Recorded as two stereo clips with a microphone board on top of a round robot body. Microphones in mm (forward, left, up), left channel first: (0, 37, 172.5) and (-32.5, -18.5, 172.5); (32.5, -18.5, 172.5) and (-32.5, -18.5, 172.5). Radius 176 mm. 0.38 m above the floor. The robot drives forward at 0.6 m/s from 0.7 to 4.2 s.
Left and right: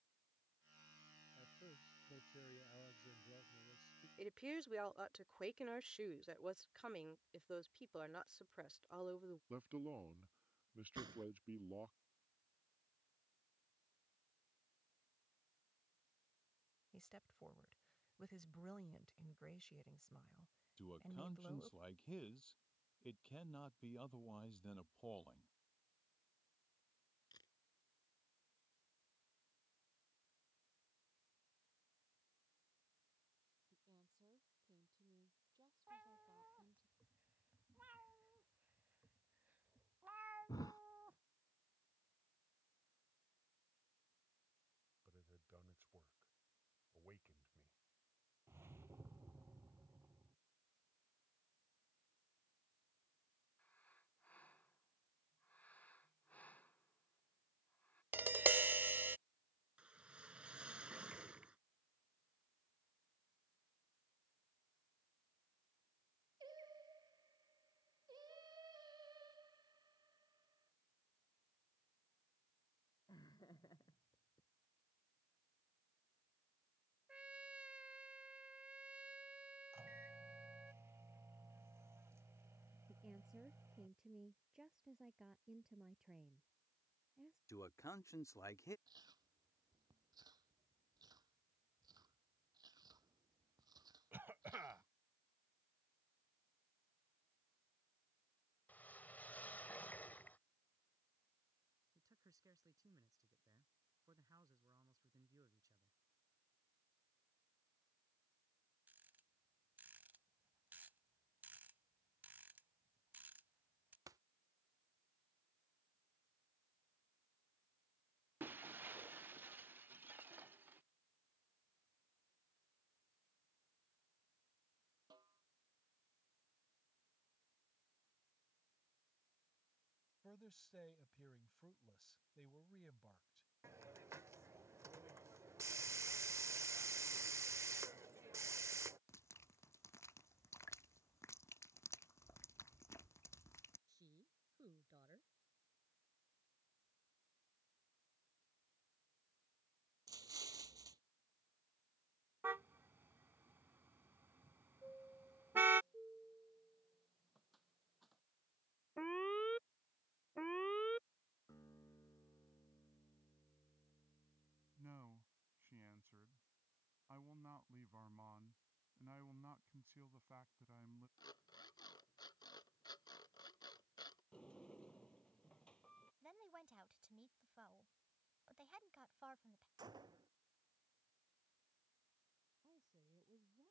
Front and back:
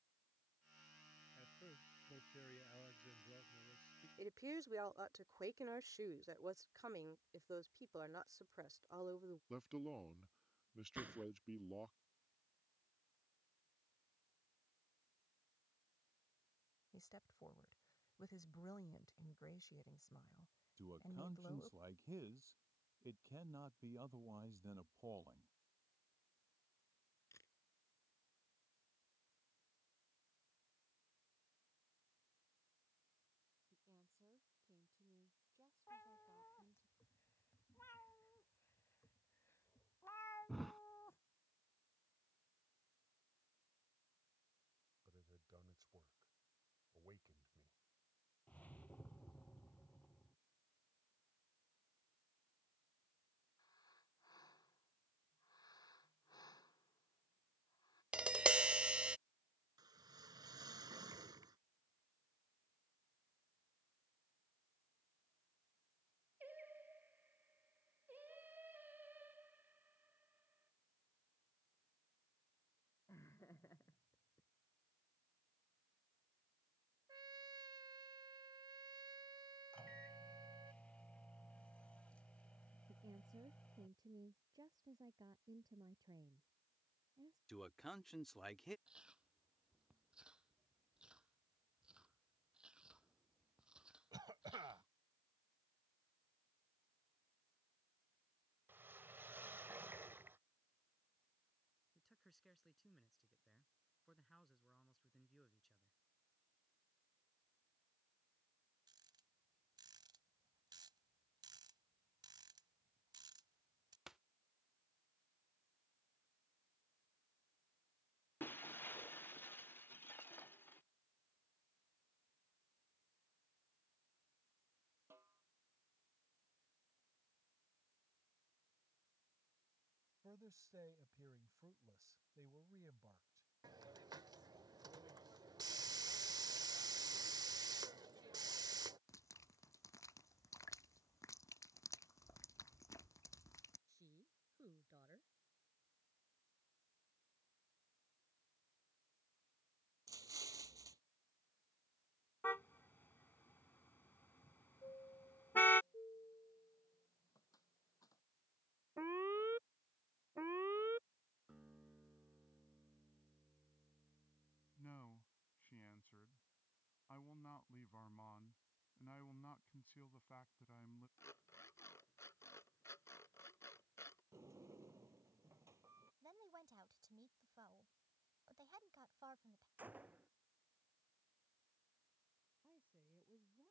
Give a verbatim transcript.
At first, Pulcheria alexandrovna was speaking. It appears we all ought to quake in our shoes at what's coming if those people are not suppressed all over the... Left alone, Mister Fledgeby locked... He stepped forward with his brilliant, ingratiating smile. To a conscience like his, it cannot be otherwise than appalling. The answer came to me just as I got into... But it had done its work, awakened me. The answer came to me just as I got into my train. Ask to a conscience like his. It took her scarcely two minutes to get there, for the houses were almost within view of each other. Further stay appearing fruitless, they were re-embarked. She? Who, daughter? No, she answered. I will not leave Armand, and I will not conceal the fact that I am li- Then they went out to meet the foe, but they hadn't got far from the pa- I say it was right.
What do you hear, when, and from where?
1.4 s a man speaking: 65° left; by 4.1 s 75° left
4.2 s a woman speaking: 160° left
9.5 s a man speaking: 105° right
10.9 s a gunshot: 115° right
16.9 s a woman speaking: 25° right
20.8 s a man speaking: 140° left
27.3 s a camera shutter: 45° left
33.7 s a woman speaking: 135° right
35.9 s a cat meowing: 55° right
40.5 s a thud: 90° left
45.0 s a man speaking: straight behind
48.5 s a whoosh: 65° right
53.6 s breathing: 10° right
58.1 s tapping: 125° right
59.8 s a whoosh: 165° left
66.4 s singing: 115° right
73.1 s laughter: 50° left
77.1 s a trumpet: 165° left
79.7 s a microwave: 70° right
82.9 s a woman speaking: 160° left
87.5 s a man speaking: 85° left
88.9 s chewing: 105° right
94.1 s a cough: straight behind
98.7 s a whoosh: 125° left
102.0 s a man speaking: 90° right
108.9 s a rattle: 175° left
114.1 s a pop: 95° right
118.4 s breaking glass: 60° right
125.1 s a snare drum: 130° right
130.2 s a man speaking: 145° left
133.6 s a hiss: 170° right
139.1 s dripping: 25° left
143.9 s a woman speaking: 145° right
150.1 s an explosion: 150° right
152.4 s a car horn: 60° right
154.8 s a chime: 30° right
159.0 s an alarm: 135° left
161.5 s a guitar: 105° left
164.8 s a man speaking: 65° right
171.2 s an alarm clock: 50° left
174.3 s a sliding door: 135° left
176.2 s a woman speaking: 165° left
179.8 s a gunshot: 115° right
182.6 s a woman speaking: 115° right